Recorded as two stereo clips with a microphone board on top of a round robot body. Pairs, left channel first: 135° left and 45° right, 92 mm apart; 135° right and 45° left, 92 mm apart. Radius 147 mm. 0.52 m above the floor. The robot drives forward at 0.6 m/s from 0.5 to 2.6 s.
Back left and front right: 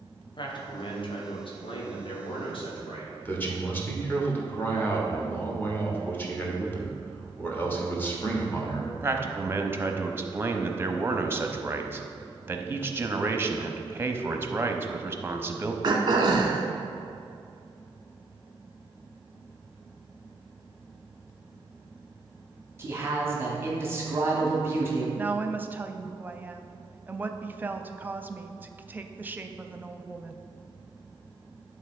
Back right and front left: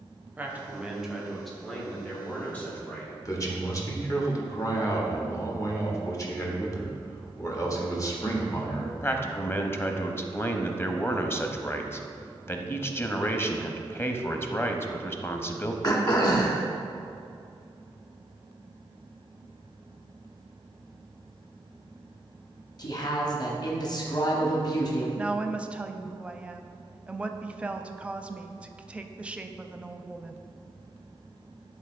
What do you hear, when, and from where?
0.3 s a man speaking: 115° left, 1.3 m; by 3.1 s 150° left, 2 m
3.2 s a man speaking: 170° right, 1.6 m
9.0 s a man speaking: 90° right, 0.8 m
15.8 s throat clearing: 90° right, 0.9 m
22.8 s a man speaking: 105° right, 1.2 m
25.2 s a woman speaking: 15° right, 0.6 m